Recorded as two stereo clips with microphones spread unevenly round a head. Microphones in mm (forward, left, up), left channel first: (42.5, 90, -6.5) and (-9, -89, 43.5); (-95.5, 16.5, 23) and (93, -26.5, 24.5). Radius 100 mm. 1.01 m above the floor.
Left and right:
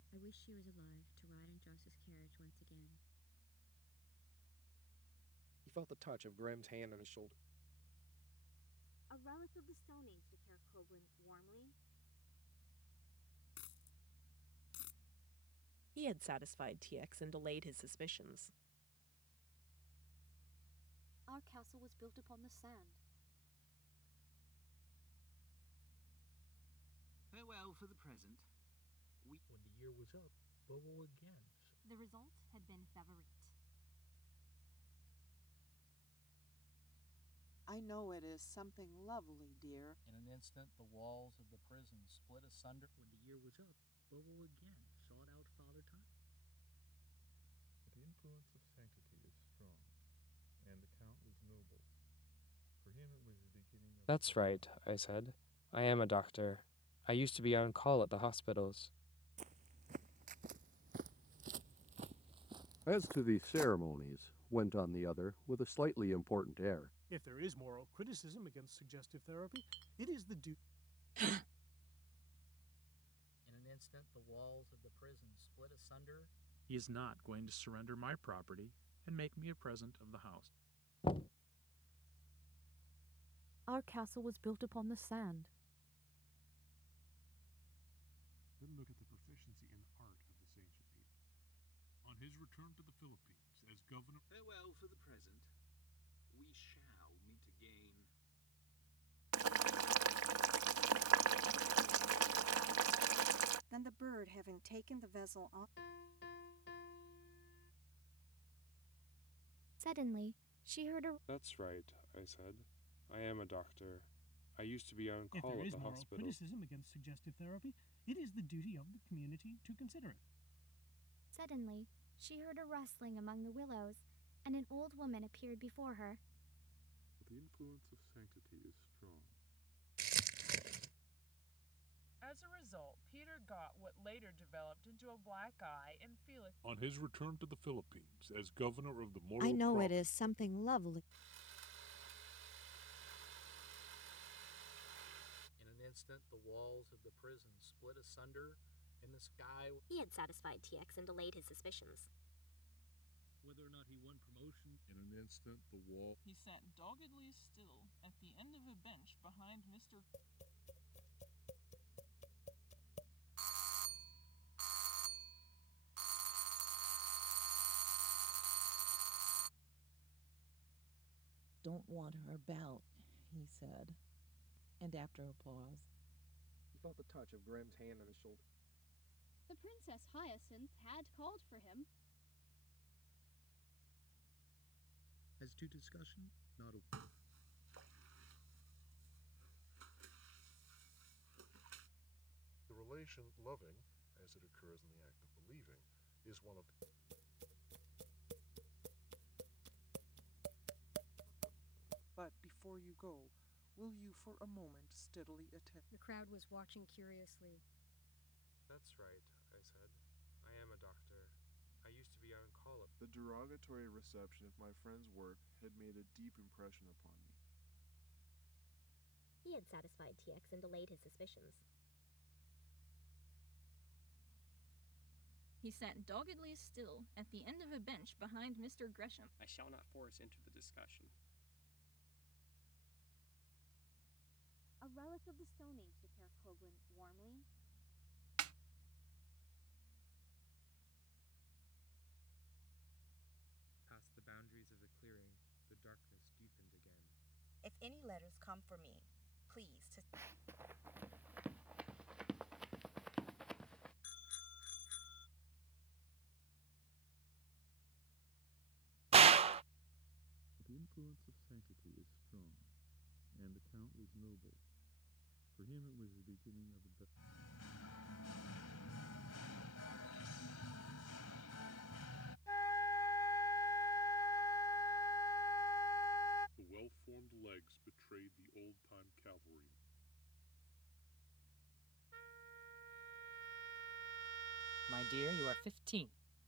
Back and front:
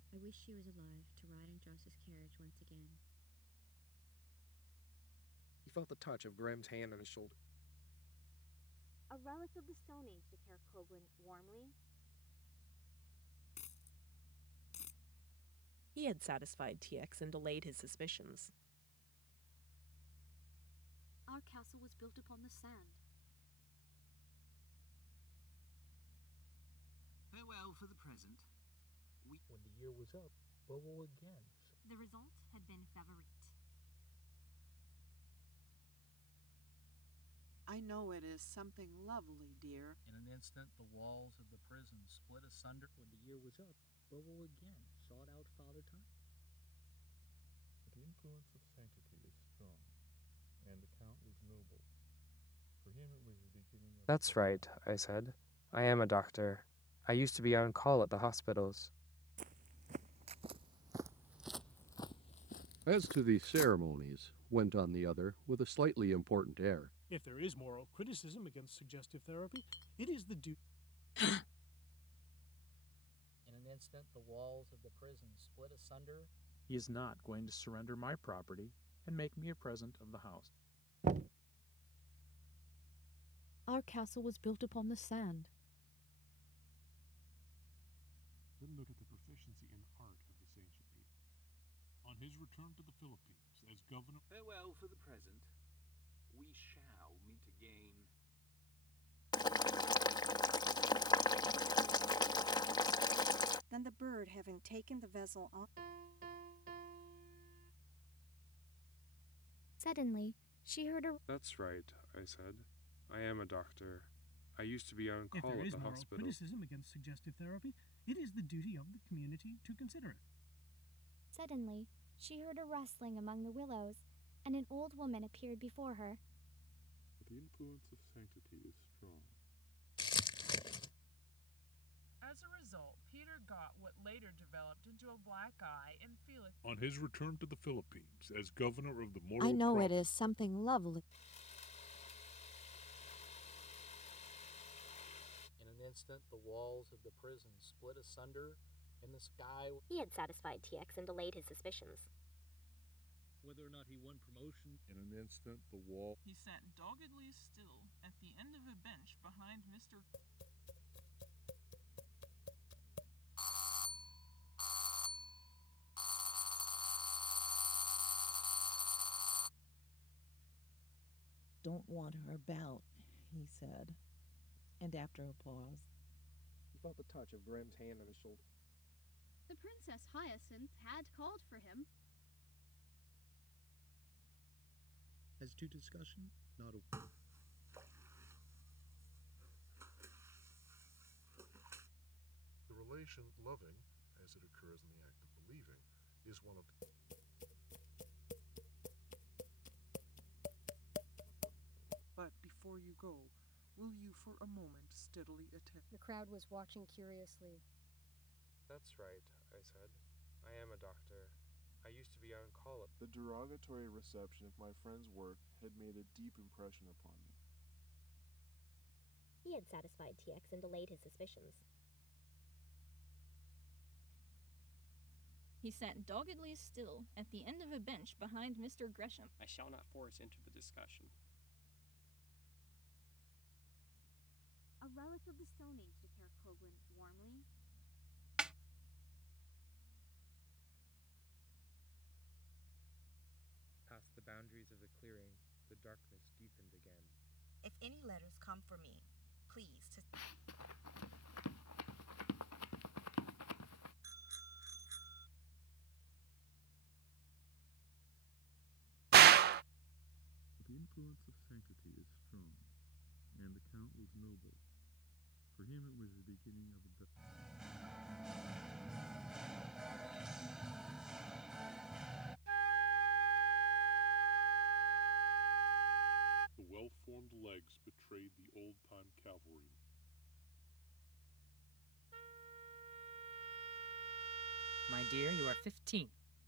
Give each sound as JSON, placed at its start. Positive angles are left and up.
{"t": 0.1, "sound": "a woman speaking", "azimuth_deg": 40}
{"t": 5.7, "sound": "a man speaking", "azimuth_deg": -165}
{"t": 9.1, "sound": "a woman speaking", "azimuth_deg": 80}
{"t": 13.6, "sound": "a dropped coin", "azimuth_deg": 110}
{"t": 16.0, "sound": "a woman speaking", "azimuth_deg": -55}
{"t": 21.3, "sound": "a woman speaking", "azimuth_deg": 175}
{"t": 27.3, "sound": "a man speaking", "azimuth_deg": 170}
{"t": 29.5, "sound": "a man speaking", "azimuth_deg": 95}
{"t": 31.8, "sound": "a woman speaking", "azimuth_deg": -175}
{"t": 37.7, "sound": "a woman speaking", "azimuth_deg": 5}
{"t": 40.1, "sound": "a man speaking", "azimuth_deg": 140}
{"t": 43.0, "sound": "a man speaking", "azimuth_deg": -125}
{"t": 47.9, "sound": "a man speaking", "azimuth_deg": -70}
{"t": 54.1, "sound": "a man speaking", "azimuth_deg": 100}
{"t": 59.4, "sound": "footsteps", "azimuth_deg": -60}
{"t": 62.9, "sound": "a man speaking", "azimuth_deg": 10}
{"t": 67.1, "sound": "a man speaking", "azimuth_deg": 175}
{"t": 69.5, "sound": "a clink", "azimuth_deg": -120}
{"t": 71.2, "sound": "a gasp", "azimuth_deg": -160}
{"t": 73.5, "sound": "a man speaking", "azimuth_deg": 50}
{"t": 76.7, "sound": "a man speaking", "azimuth_deg": -125}
{"t": 81.0, "sound": "knocking", "azimuth_deg": 30}
{"t": 83.7, "sound": "a woman speaking", "azimuth_deg": 160}
{"t": 88.6, "sound": "a man speaking", "azimuth_deg": -70}
{"t": 92.0, "sound": "a man speaking", "azimuth_deg": 105}
{"t": 94.3, "sound": "a man speaking", "azimuth_deg": 65}
{"t": 99.3, "sound": "boiling", "azimuth_deg": -125}
{"t": 103.7, "sound": "a woman speaking", "azimuth_deg": -60}
{"t": 105.8, "sound": "a piano", "azimuth_deg": 35}
{"t": 109.8, "sound": "a woman speaking", "azimuth_deg": -160}
{"t": 111.3, "sound": "a man speaking", "azimuth_deg": 130}
{"t": 115.3, "sound": "a man speaking", "azimuth_deg": 130}
{"t": 121.3, "sound": "a woman speaking", "azimuth_deg": -70}
{"t": 127.2, "sound": "a man speaking", "azimuth_deg": -145}
{"t": 130.0, "sound": "crumpling", "azimuth_deg": -130}
{"t": 132.2, "sound": "a woman speaking", "azimuth_deg": -20}
{"t": 136.6, "sound": "a man speaking", "azimuth_deg": -175}
{"t": 139.4, "sound": "a woman speaking", "azimuth_deg": 105}
{"t": 141.1, "sound": "sawing", "azimuth_deg": -135}
{"t": 145.6, "sound": "a man speaking", "azimuth_deg": 100}
{"t": 149.9, "sound": "a woman speaking", "azimuth_deg": 85}
{"t": 153.4, "sound": "a man speaking", "azimuth_deg": -105}
{"t": 154.9, "sound": "a man speaking", "azimuth_deg": 65}
{"t": 156.2, "sound": "a woman speaking", "azimuth_deg": 10}
{"t": 160.1, "sound": "tapping", "azimuth_deg": 135}
{"t": 163.4, "sound": "a doorbell", "azimuth_deg": -135}
{"t": 171.6, "sound": "a woman speaking", "azimuth_deg": -170}
{"t": 176.7, "sound": "a man speaking", "azimuth_deg": -150}
{"t": 179.5, "sound": "a woman speaking", "azimuth_deg": 135}
{"t": 185.4, "sound": "a man speaking", "azimuth_deg": 40}
{"t": 186.9, "sound": "dishes clattering", "azimuth_deg": -90}
{"t": 192.7, "sound": "a man speaking", "azimuth_deg": -10}
{"t": 196.8, "sound": "tapping", "azimuth_deg": -145}
{"t": 202.2, "sound": "a woman speaking", "azimuth_deg": -15}
{"t": 205.9, "sound": "a woman speaking", "azimuth_deg": 60}
{"t": 208.7, "sound": "a man speaking", "azimuth_deg": 80}
{"t": 213.0, "sound": "a man speaking", "azimuth_deg": -75}
{"t": 219.4, "sound": "a woman speaking", "azimuth_deg": 110}
{"t": 225.6, "sound": "a woman speaking", "azimuth_deg": -65}
{"t": 229.4, "sound": "a man speaking", "azimuth_deg": 115}
{"t": 234.8, "sound": "a woman speaking", "azimuth_deg": 160}
{"t": 238.4, "sound": "a snare drum", "azimuth_deg": -100}
{"t": 243.9, "sound": "a man speaking", "azimuth_deg": 85}
{"t": 247.6, "sound": "a woman speaking", "azimuth_deg": -25}
{"t": 250.1, "sound": "running footsteps", "azimuth_deg": 180}
{"t": 254.0, "sound": "a bicycle bell", "azimuth_deg": 60}
{"t": 259.1, "sound": "a gunshot", "azimuth_deg": -40}
{"t": 260.6, "sound": "a man speaking", "azimuth_deg": -175}
{"t": 267.2, "sound": "singing", "azimuth_deg": 75}
{"t": 272.5, "sound": "a flute", "azimuth_deg": -5}
{"t": 276.6, "sound": "a man speaking", "azimuth_deg": 110}
{"t": 282.1, "sound": "a trumpet", "azimuth_deg": -75}
{"t": 284.9, "sound": "a man speaking", "azimuth_deg": -35}